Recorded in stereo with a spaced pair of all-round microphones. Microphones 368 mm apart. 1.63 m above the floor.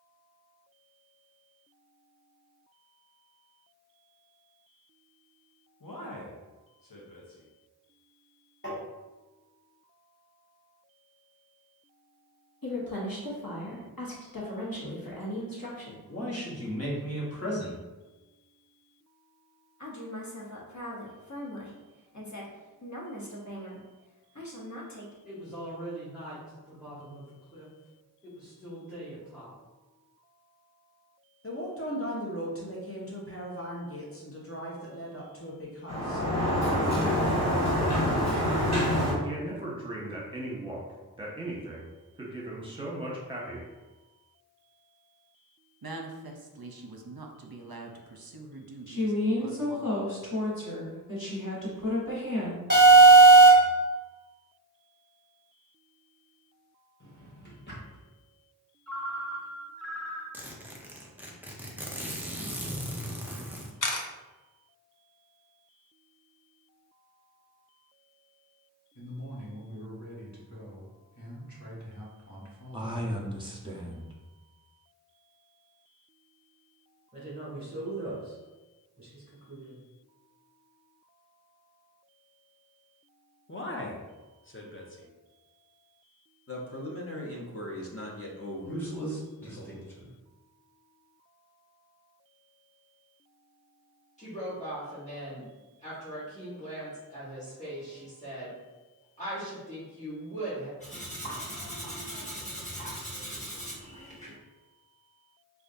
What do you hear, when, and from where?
5.8 s a man speaking: 60° left (ahead or behind), 0.9 m
8.6 s tapping: 30° left (ahead or behind), 1.8 m
12.6 s a woman speaking: 70° left (ahead or behind), 1.1 m
16.1 s a man speaking: 40° left (ahead or behind), 1.1 m
19.8 s a woman speaking: 50° left (ahead or behind), 0.8 m
25.2 s a man speaking: 5° right (ahead or behind), 1.4 m
31.4 s a woman speaking: 40° left (ahead or behind), 0.7 m
35.9 s a sliding door: 15° left (ahead or behind), 1.6 m
39.2 s a man speaking: 15° right (ahead or behind), 0.9 m
45.8 s a woman speaking: 75° right (ahead or behind), 0.6 m
48.9 s a woman speaking: 55° left (ahead or behind), 1.4 m
52.7 s an alarm: 30° right (ahead or behind), 1.3 m
57.0 s a drawer: 30° left (ahead or behind), 1.0 m
58.9 s a ringtone: 5° left (ahead or behind), 0.5 m
60.3 s a zipper: 5° right (ahead or behind), 0.5 m
63.8 s a camera shutter: 60° left (ahead or behind), 0.5 m
69.0 s a man speaking: 50° left (ahead or behind), 1.3 m
72.7 s a man speaking: 15° right (ahead or behind), 0.7 m
77.1 s a woman speaking: 25° right (ahead or behind), 2.0 m
83.5 s a man speaking: 35° left (ahead or behind), 0.5 m
86.5 s a man speaking: 40° left (ahead or behind), 0.7 m
88.6 s a man speaking: 5° left (ahead or behind), 1.5 m
94.2 s a woman speaking: 20° left (ahead or behind), 1.8 m
100.8 s cutlery clinking: 20° left (ahead or behind), 1.1 m